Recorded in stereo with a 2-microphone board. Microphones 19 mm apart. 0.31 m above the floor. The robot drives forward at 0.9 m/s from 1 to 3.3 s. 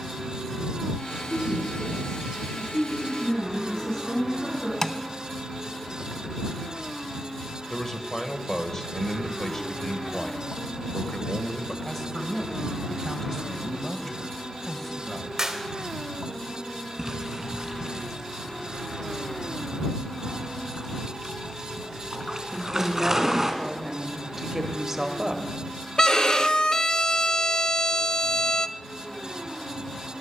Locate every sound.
1.2 s a woman speaking: 40° left (ahead or behind), 4 m; by 4.7 s 60° left (ahead or behind), 3 m
4.8 s tapping: 35° left (ahead or behind), 0.6 m
7.7 s a man speaking: 25° left (ahead or behind), 1.0 m
11.8 s a man speaking: 15° left (ahead or behind), 1.3 m
15.4 s a clap: 30° right (ahead or behind), 1.3 m
17.0 s a splash: 20° right (ahead or behind), 2.0 m
22.5 s a woman speaking: 25° right (ahead or behind), 1.1 m
26.0 s a violin: 45° left (ahead or behind), 0.5 m